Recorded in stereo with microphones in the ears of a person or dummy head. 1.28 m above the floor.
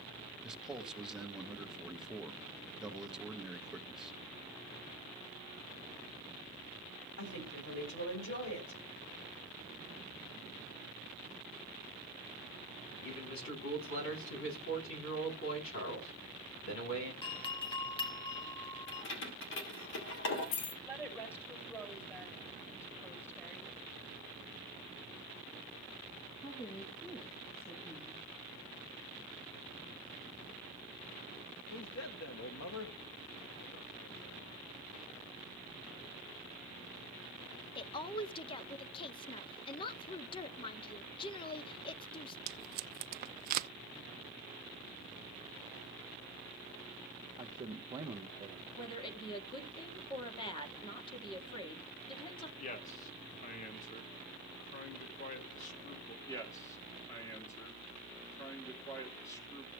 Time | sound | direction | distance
0.4 | a man speaking | centre (ahead or behind) | 1.7 m
7.2 | a woman speaking | 85° left | 8.5 m
13.0 | a man speaking | 80° left | 10 m
17.2 | a doorbell | 25° left (ahead or behind) | 1.1 m
18.9 | keys jangling | 75° left (ahead or behind) | 3 m
20.9 | a woman speaking | 15° left (ahead or behind) | 6 m
26.4 | a woman speaking | 35° left (ahead or behind) | 5 m
31.7 | a man speaking | 75° left (ahead or behind) | 1.1 m
37.8 | a woman speaking | 30° left (ahead or behind) | 0.7 m
42.5 | tape being pulled | 50° right (ahead or behind) | 0.6 m
47.4 | a man speaking | 25° right (ahead or behind) | 0.8 m
48.8 | a woman speaking | 25° left (ahead or behind) | 2.5 m
52.6 | a man speaking | 40° left (ahead or behind) | 2 m
56.2 | a man speaking | 15° left (ahead or behind) | 3.5 m